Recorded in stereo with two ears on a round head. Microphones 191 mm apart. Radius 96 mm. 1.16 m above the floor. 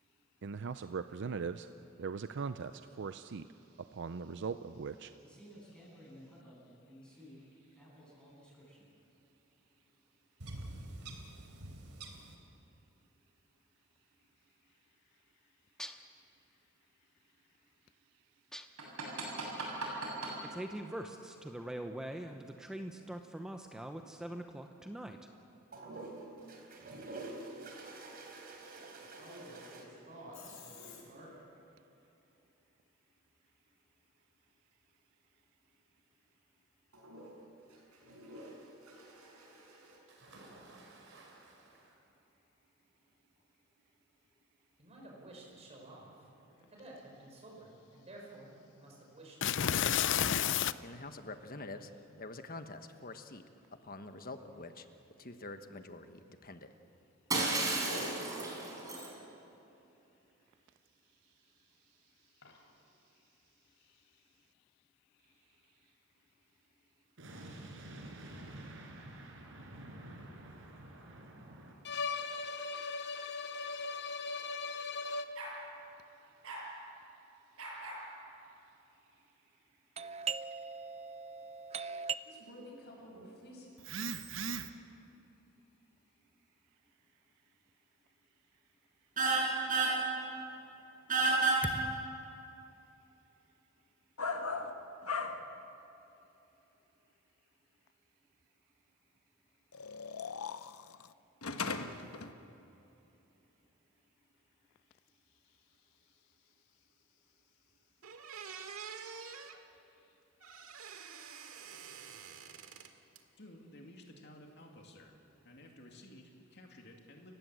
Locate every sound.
0.4 s a man speaking: 60° right (ahead or behind), 0.6 m
5.2 s a man speaking: 5° left (ahead or behind), 9 m
10.4 s a bird: 80° right, 3 m
15.8 s dishes clattering: 5° left (ahead or behind), 1.1 m
18.8 s hammering: 80° right, 7.5 m
20.4 s a man speaking: 5° right (ahead or behind), 0.9 m
25.7 s a toilet flushing: 50° right (ahead or behind), 4 m
29.0 s a woman speaking: 40° right (ahead or behind), 9.5 m
30.3 s a zipper: 70° left (ahead or behind), 5 m
36.9 s a toilet flushing: 80° right, 6 m
40.1 s a splash: 65° right (ahead or behind), 5.5 m
44.8 s a man speaking: 30° right (ahead or behind), 6 m
49.4 s crumpling: 65° left (ahead or behind), 0.5 m
50.8 s a man speaking: 45° left (ahead or behind), 1.3 m
57.3 s breaking glass: 15° right (ahead or behind), 5 m
62.4 s a dropped coin: 65° left (ahead or behind), 3 m
67.2 s an explosion: 70° right (ahead or behind), 4 m
71.8 s a violin: 55° left (ahead or behind), 1.0 m
75.3 s a dog barking: 75° right (ahead or behind), 7 m
80.0 s a doorbell: 30° right (ahead or behind), 0.6 m
82.2 s a woman speaking: 55° left (ahead or behind), 7.5 m
83.8 s a phone buzzing: 65° right (ahead or behind), 1.1 m
89.2 s a car horn: 40° right (ahead or behind), 6 m
91.6 s a thud: 10° right (ahead or behind), 1.4 m
94.2 s a shout: 75° left (ahead or behind), 2 m
99.7 s snoring: 80° left, 0.6 m
101.4 s a rattle: 80° left, 1.2 m
108.0 s a squeak: 75° right (ahead or behind), 1.8 m
113.4 s a man speaking: 55° left (ahead or behind), 2.5 m